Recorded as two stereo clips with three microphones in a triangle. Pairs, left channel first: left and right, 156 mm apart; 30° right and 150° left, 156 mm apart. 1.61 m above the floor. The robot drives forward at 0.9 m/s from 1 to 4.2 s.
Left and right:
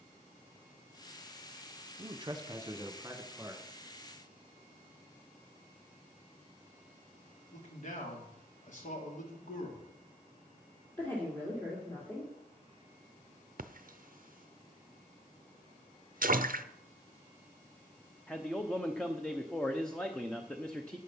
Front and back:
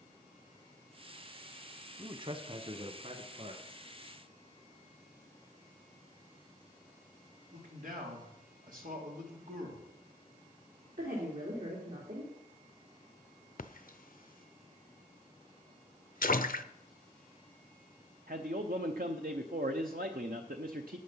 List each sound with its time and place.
2.0 s a man speaking: 145° right, 0.9 m; by 3.6 s 165° right, 2.5 m
7.5 s a man speaking: 125° left, 3.5 m
11.0 s a woman speaking: 165° left, 3 m
13.6 s a splash: 60° right, 0.6 m
18.3 s a man speaking: 175° left, 0.9 m